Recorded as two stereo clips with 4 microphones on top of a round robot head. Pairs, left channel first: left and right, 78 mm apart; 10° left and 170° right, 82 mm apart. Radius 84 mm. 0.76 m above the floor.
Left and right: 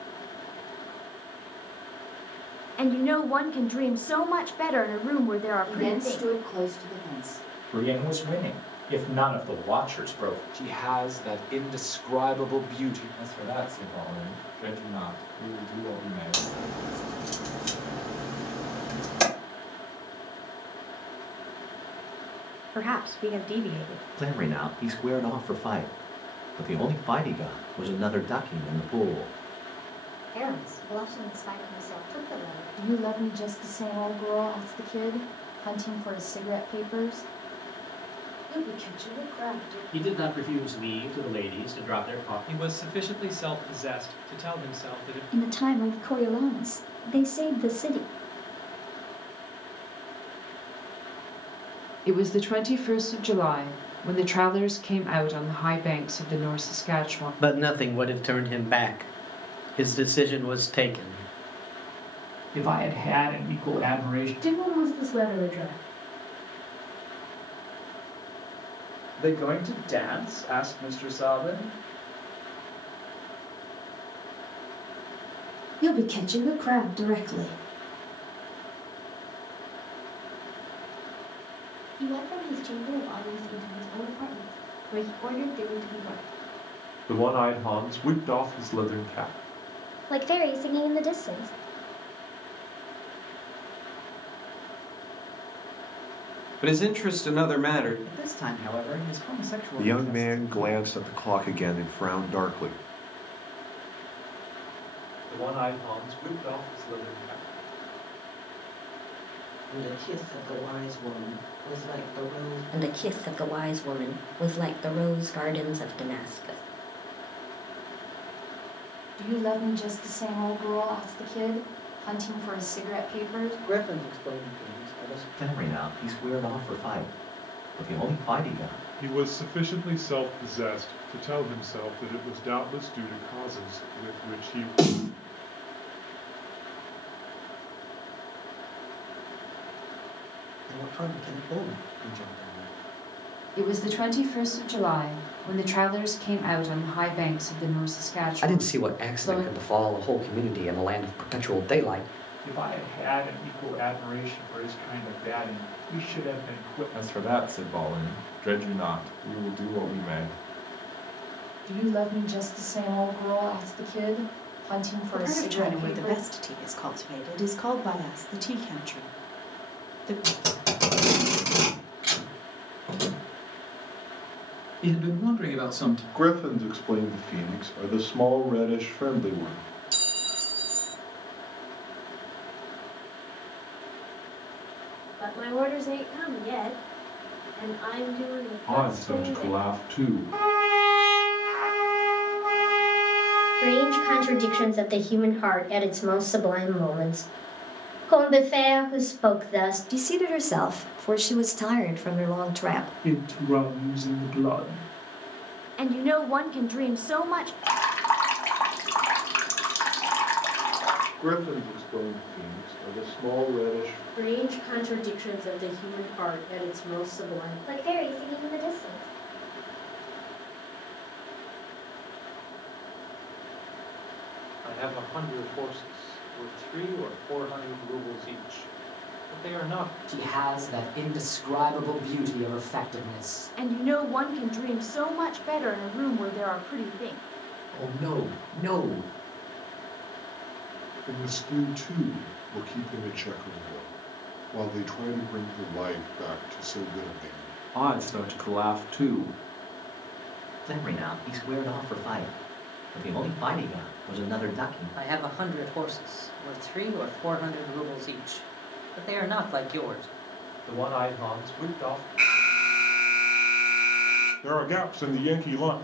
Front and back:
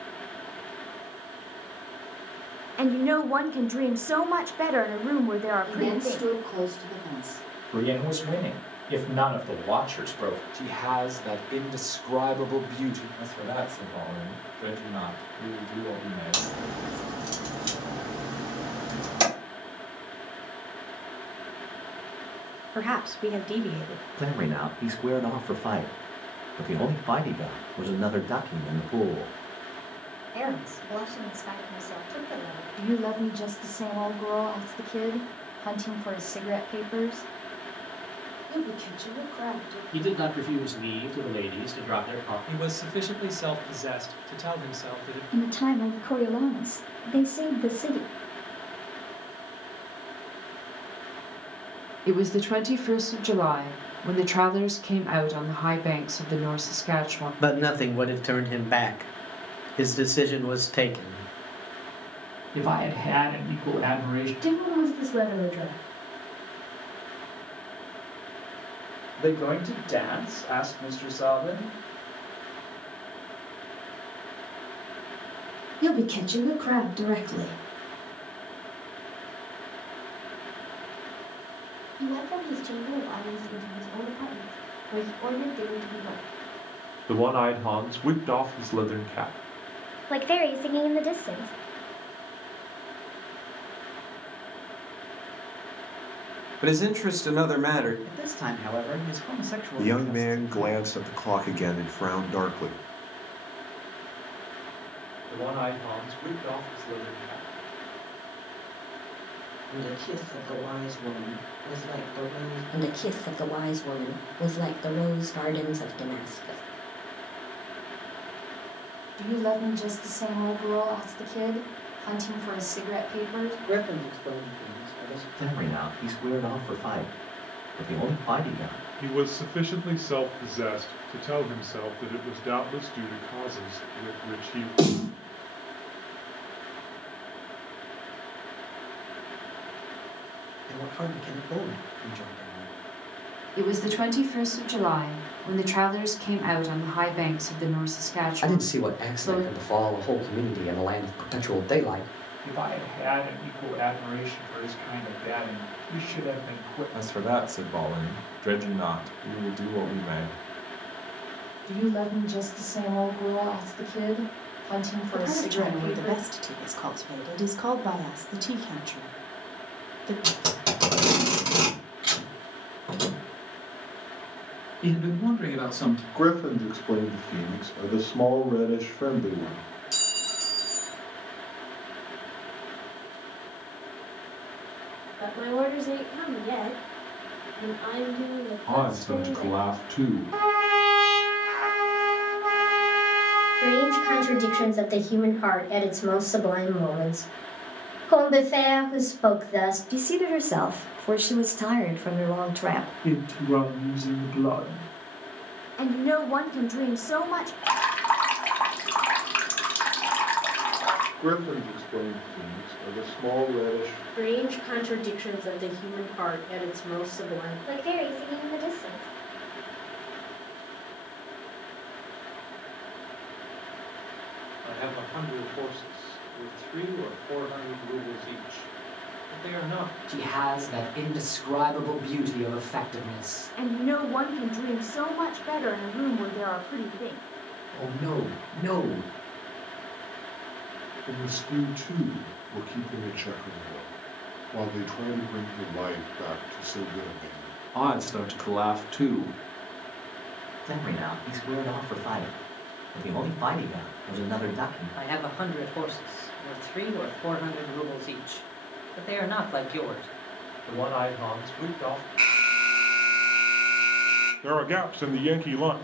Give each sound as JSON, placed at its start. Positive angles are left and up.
{"t": 2.8, "sound": "a woman speaking", "azimuth_deg": 145, "distance_m": 0.5}
{"t": 5.7, "sound": "a woman speaking", "azimuth_deg": 180, "distance_m": 2.0}
{"t": 7.7, "sound": "a man speaking", "azimuth_deg": -140, "distance_m": 1.7}
{"t": 10.5, "sound": "a man speaking", "azimuth_deg": -175, "distance_m": 1.0}
{"t": 13.2, "sound": "a man speaking", "azimuth_deg": 170, "distance_m": 1.6}
{"t": 16.3, "sound": "a crack", "azimuth_deg": 175, "distance_m": 1.6}
{"t": 22.8, "sound": "a woman speaking", "azimuth_deg": -115, "distance_m": 0.5}
{"t": 24.2, "sound": "a man speaking", "azimuth_deg": -175, "distance_m": 0.5}
{"t": 30.3, "sound": "a woman speaking", "azimuth_deg": 145, "distance_m": 1.4}
{"t": 32.8, "sound": "a woman speaking", "azimuth_deg": 85, "distance_m": 0.5}
{"t": 38.5, "sound": "a woman speaking", "azimuth_deg": -165, "distance_m": 2.0}
{"t": 39.9, "sound": "a man speaking", "azimuth_deg": 160, "distance_m": 2.0}
{"t": 42.5, "sound": "a man speaking", "azimuth_deg": -160, "distance_m": 0.8}
{"t": 45.3, "sound": "a woman speaking", "azimuth_deg": 30, "distance_m": 0.7}
{"t": 52.1, "sound": "a woman speaking", "azimuth_deg": 170, "distance_m": 0.6}
{"t": 57.4, "sound": "a man speaking", "azimuth_deg": 40, "distance_m": 0.6}
{"t": 62.5, "sound": "a man speaking", "azimuth_deg": -145, "distance_m": 1.7}
{"t": 64.4, "sound": "a woman speaking", "azimuth_deg": -145, "distance_m": 1.7}
{"t": 69.2, "sound": "a woman speaking", "azimuth_deg": 45, "distance_m": 1.2}
{"t": 75.8, "sound": "a woman speaking", "azimuth_deg": -155, "distance_m": 2.0}
{"t": 82.0, "sound": "a woman speaking", "azimuth_deg": 175, "distance_m": 1.3}
{"t": 87.1, "sound": "a man speaking", "azimuth_deg": 130, "distance_m": 0.6}
{"t": 90.1, "sound": "a woman speaking", "azimuth_deg": 70, "distance_m": 0.6}
{"t": 96.6, "sound": "a man speaking", "azimuth_deg": 160, "distance_m": 0.7}
{"t": 98.0, "sound": "a man speaking", "azimuth_deg": 135, "distance_m": 0.8}
{"t": 99.8, "sound": "a man speaking", "azimuth_deg": 35, "distance_m": 0.6}
{"t": 105.3, "sound": "a man speaking", "azimuth_deg": -160, "distance_m": 1.9}
{"t": 109.7, "sound": "a woman speaking", "azimuth_deg": -155, "distance_m": 1.3}
{"t": 112.7, "sound": "a woman speaking", "azimuth_deg": -15, "distance_m": 0.8}
{"t": 119.2, "sound": "a woman speaking", "azimuth_deg": 165, "distance_m": 1.3}
{"t": 123.7, "sound": "a man speaking", "azimuth_deg": 180, "distance_m": 1.7}
{"t": 125.4, "sound": "a man speaking", "azimuth_deg": -175, "distance_m": 2.0}
{"t": 129.0, "sound": "a man speaking", "azimuth_deg": -120, "distance_m": 0.5}
{"t": 134.8, "sound": "a snare drum", "azimuth_deg": 180, "distance_m": 1.8}
{"t": 140.7, "sound": "a man speaking", "azimuth_deg": -90, "distance_m": 0.8}
{"t": 143.6, "sound": "a woman speaking", "azimuth_deg": 140, "distance_m": 1.3}
{"t": 148.4, "sound": "a man speaking", "azimuth_deg": 15, "distance_m": 0.8}
{"t": 152.4, "sound": "a man speaking", "azimuth_deg": 155, "distance_m": 1.5}
{"t": 156.9, "sound": "a man speaking", "azimuth_deg": -155, "distance_m": 0.6}
{"t": 161.7, "sound": "a woman speaking", "azimuth_deg": -40, "distance_m": 1.1}
{"t": 165.1, "sound": "a woman speaking", "azimuth_deg": 175, "distance_m": 0.9}
{"t": 170.2, "sound": "tape being pulled", "azimuth_deg": -145, "distance_m": 1.2}
{"t": 174.8, "sound": "a man speaking", "azimuth_deg": -25, "distance_m": 1.1}
{"t": 176.2, "sound": "a man speaking", "azimuth_deg": -15, "distance_m": 1.0}
{"t": 179.9, "sound": "a clink", "azimuth_deg": -85, "distance_m": 0.5}
{"t": 185.2, "sound": "a woman speaking", "azimuth_deg": 180, "distance_m": 2.0}
{"t": 188.7, "sound": "a man speaking", "azimuth_deg": 160, "distance_m": 2.0}
{"t": 190.3, "sound": "a trumpet", "azimuth_deg": -135, "distance_m": 1.6}
{"t": 193.6, "sound": "a woman speaking", "azimuth_deg": 25, "distance_m": 1.1}
{"t": 199.9, "sound": "a woman speaking", "azimuth_deg": -175, "distance_m": 0.6}
{"t": 203.0, "sound": "a woman speaking", "azimuth_deg": 20, "distance_m": 0.9}
{"t": 205.8, "sound": "a woman speaking", "azimuth_deg": -25, "distance_m": 0.6}
{"t": 207.6, "sound": "dripping", "azimuth_deg": 60, "distance_m": 0.8}
{"t": 211.2, "sound": "a man speaking", "azimuth_deg": -170, "distance_m": 1.7}
{"t": 214.2, "sound": "a woman speaking", "azimuth_deg": 75, "distance_m": 0.9}
{"t": 217.7, "sound": "a woman speaking", "azimuth_deg": 150, "distance_m": 1.2}
{"t": 224.6, "sound": "a man speaking", "azimuth_deg": 180, "distance_m": 1.7}
{"t": 230.1, "sound": "a man speaking", "azimuth_deg": -105, "distance_m": 0.8}
{"t": 233.6, "sound": "a woman speaking", "azimuth_deg": 10, "distance_m": 0.7}
{"t": 237.7, "sound": "a man speaking", "azimuth_deg": -30, "distance_m": 1.0}
{"t": 241.1, "sound": "a man speaking", "azimuth_deg": 160, "distance_m": 0.9}
{"t": 247.7, "sound": "a man speaking", "azimuth_deg": -95, "distance_m": 0.7}
{"t": 250.7, "sound": "a man speaking", "azimuth_deg": 165, "distance_m": 1.2}
{"t": 255.0, "sound": "a man speaking", "azimuth_deg": -50, "distance_m": 0.7}
{"t": 260.7, "sound": "a man speaking", "azimuth_deg": 45, "distance_m": 1.1}
{"t": 262.2, "sound": "an alarm", "azimuth_deg": -165, "distance_m": 0.6}
{"t": 264.4, "sound": "a man speaking", "azimuth_deg": 125, "distance_m": 0.6}